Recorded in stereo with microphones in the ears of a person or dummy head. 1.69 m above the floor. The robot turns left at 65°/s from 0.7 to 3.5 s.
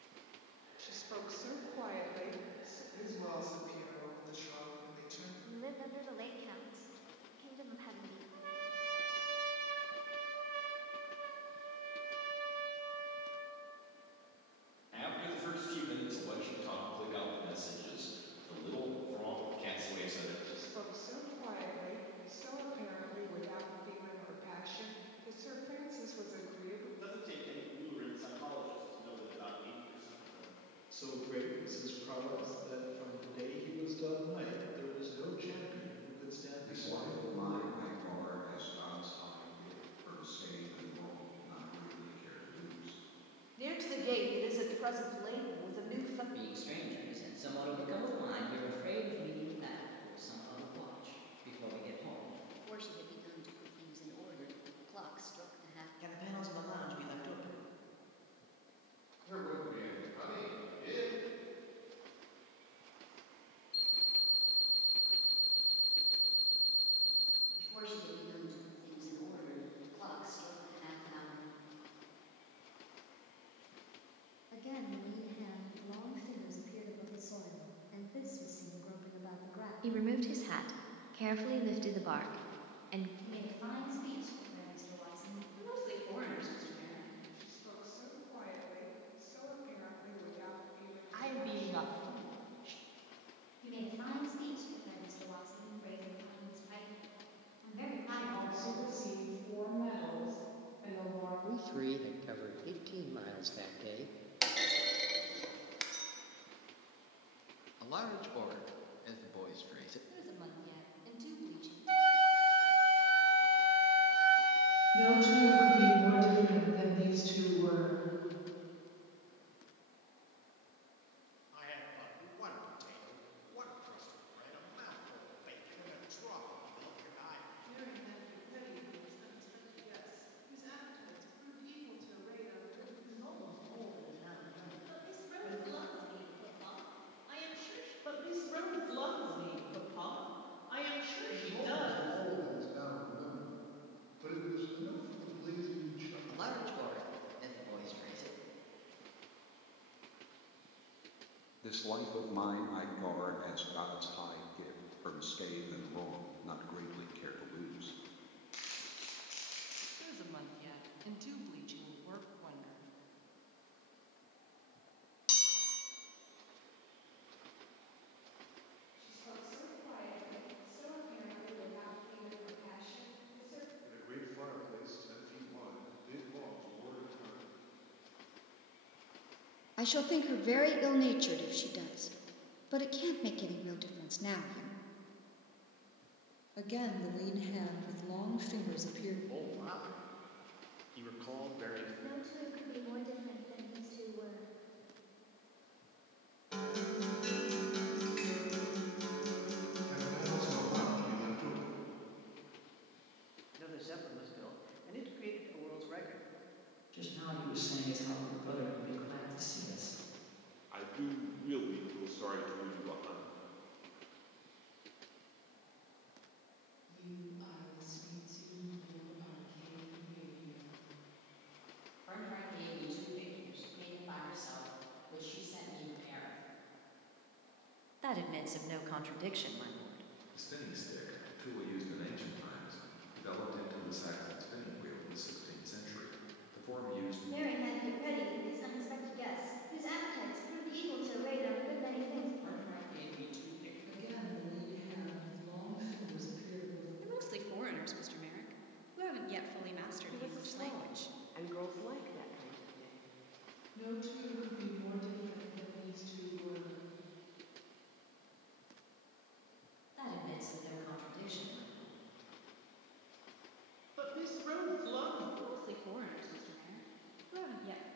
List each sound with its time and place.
0.8 s a woman speaking: 85° right, 1.0 m; by 2.8 s 140° left, 1.0 m
2.9 s a woman speaking: 135° left, 2 m; by 5.3 s 100° left, 2 m
5.4 s a woman speaking: 20° right (ahead or behind), 0.6 m
8.3 s a trumpet: 45° right (ahead or behind), 0.6 m
14.9 s a man speaking: 35° left (ahead or behind), 2.5 m
20.4 s a woman speaking: 20° right (ahead or behind), 1.7 m
27.0 s a man speaking: 20° left (ahead or behind), 1.6 m
30.9 s a man speaking: 5° left (ahead or behind), 2.5 m
36.6 s a man speaking: 65° left (ahead or behind), 1.3 m
43.6 s a woman speaking: 20° right (ahead or behind), 1.2 m
46.3 s a man speaking: 55° right (ahead or behind), 1.3 m
52.5 s a woman speaking: 5° left (ahead or behind), 0.8 m
56.0 s a man speaking: 50° left (ahead or behind), 1.3 m
59.2 s a man speaking: 25° left (ahead or behind), 2.5 m
63.7 s an alarm clock: 55° left (ahead or behind), 1.9 m
67.6 s a woman speaking: 35° left (ahead or behind), 2.5 m
74.5 s a woman speaking: 50° left (ahead or behind), 0.9 m
79.8 s a woman speaking: 50° right (ahead or behind), 0.6 m
83.2 s a woman speaking: 80° left, 2 m
85.6 s a woman speaking: 5° right (ahead or behind), 3 m
87.3 s a woman speaking: 50° left (ahead or behind), 1.8 m
91.1 s a man speaking: 65° right (ahead or behind), 0.9 m
93.6 s a woman speaking: 90° left, 2 m
98.1 s a woman speaking: 30° left (ahead or behind), 2 m
101.4 s a man speaking: 25° right (ahead or behind), 0.6 m
104.4 s a clunk: centre (ahead or behind), 0.7 m
105.9 s a clink: 30° right (ahead or behind), 2.5 m
107.8 s a man speaking: 65° left (ahead or behind), 0.5 m
110.1 s a woman speaking: 25° right (ahead or behind), 1.4 m
111.9 s a flute: 35° right (ahead or behind), 0.8 m
114.9 s a woman speaking: 35° left (ahead or behind), 2.5 m
121.5 s a man speaking: 55° left (ahead or behind), 1.1 m
127.7 s a woman speaking: 70° right (ahead or behind), 2 m
133.0 s a man speaking: 50° left (ahead or behind), 2 m
134.9 s a woman speaking: 50° right (ahead or behind), 2.5 m
138.1 s a woman speaking: 30° left (ahead or behind), 1.8 m
141.3 s a man speaking: 60° right (ahead or behind), 3.5 m
146.3 s a man speaking: 70° right (ahead or behind), 1.4 m
151.6 s a man speaking: 35° left (ahead or behind), 0.6 m
158.5 s crumpling: 35° left (ahead or behind), 0.9 m
160.0 s a woman speaking: 85° right, 0.8 m
165.3 s a chime: 60° left (ahead or behind), 1.5 m
168.9 s a woman speaking: 40° left (ahead or behind), 2.5 m
173.8 s a man speaking: 15° right (ahead or behind), 1.8 m
179.8 s a woman speaking: 25° left (ahead or behind), 0.5 m
186.6 s a woman speaking: 30° left (ahead or behind), 0.7 m
189.3 s a man speaking: 10° right (ahead or behind), 1.0 m
192.0 s a woman speaking: 20° right (ahead or behind), 1.2 m
196.5 s a guitar: 5° left (ahead or behind), 1.1 m
199.9 s a man speaking: 30° right (ahead or behind), 3.5 m
203.6 s a man speaking: centre (ahead or behind), 1.1 m
206.9 s a man speaking: 80° left, 2.5 m
210.7 s a man speaking: 10° right (ahead or behind), 0.8 m
216.9 s a woman speaking: 50° left (ahead or behind), 3 m
222.1 s a woman speaking: 25° left (ahead or behind), 3 m
228.0 s a woman speaking: 45° right (ahead or behind), 0.6 m
230.3 s a man speaking: 70° left (ahead or behind), 1.0 m
237.3 s a woman speaking: 20° left (ahead or behind), 2.5 m
242.4 s a woman speaking: 50° left (ahead or behind), 2.5 m
243.8 s a woman speaking: 40° right (ahead or behind), 3 m
247.0 s a woman speaking: 45° right (ahead or behind), 0.8 m
250.1 s a woman speaking: 10° left (ahead or behind), 0.6 m
253.8 s a woman speaking: 50° left (ahead or behind), 3 m
260.0 s a woman speaking: 65° left (ahead or behind), 2 m
264.0 s a woman speaking: 55° right (ahead or behind), 1.0 m
265.4 s a woman speaking: 30° right (ahead or behind), 0.6 m